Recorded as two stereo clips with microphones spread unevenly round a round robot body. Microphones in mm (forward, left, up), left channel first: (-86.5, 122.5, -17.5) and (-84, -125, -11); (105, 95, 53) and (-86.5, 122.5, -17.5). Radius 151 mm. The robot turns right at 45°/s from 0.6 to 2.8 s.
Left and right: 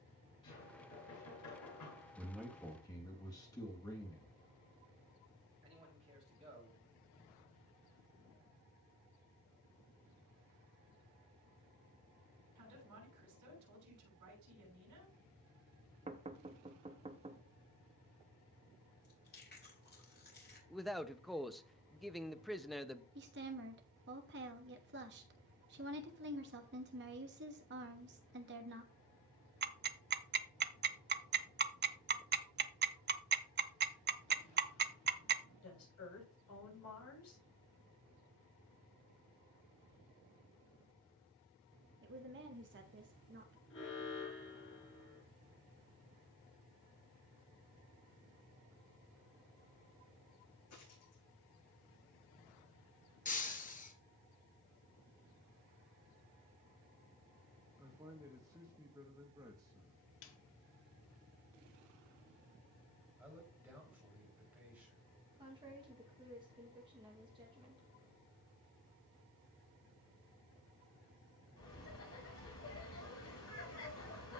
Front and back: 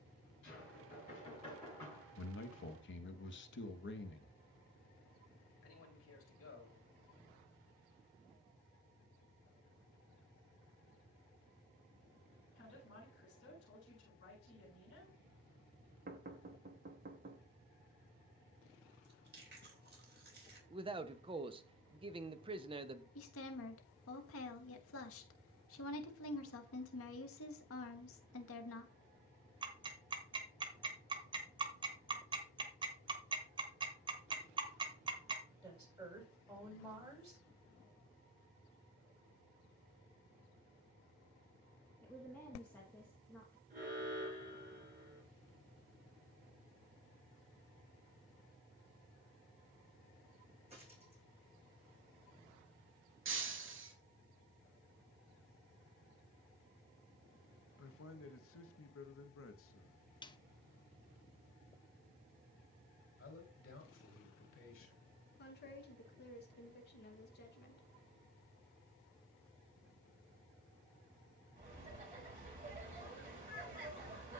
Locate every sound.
0.4 s knocking: 15° left, 6.5 m; by 2.1 s 85° left, 6.5 m
2.2 s a man speaking: 10° right, 1.3 m; by 4.4 s 15° left, 1.3 m
5.6 s a man speaking: 20° right, 3.5 m
12.6 s a woman speaking: 65° right, 6 m
16.1 s knocking: 155° right, 1.0 m
19.0 s chewing: 140° left, 4 m
20.7 s a man speaking: straight behind, 0.8 m
23.1 s a woman speaking: 40° right, 1.1 m
29.6 s ticking: 100° right, 0.7 m
35.6 s a woman speaking: 105° left, 6 m
42.0 s a woman speaking: 105° right, 1.1 m
43.7 s an alarm: 125° left, 6.5 m
50.7 s a dropped coin: 110° left, 5.5 m
53.2 s breaking glass: 145° left, 2 m
57.8 s a man speaking: 10° right, 1.2 m
60.2 s a snare drum: 70° left, 0.8 m
63.2 s a man speaking: 5° right, 3.5 m
65.4 s a woman speaking: 30° right, 1.0 m
71.6 s laughter: 120° left, 7.5 m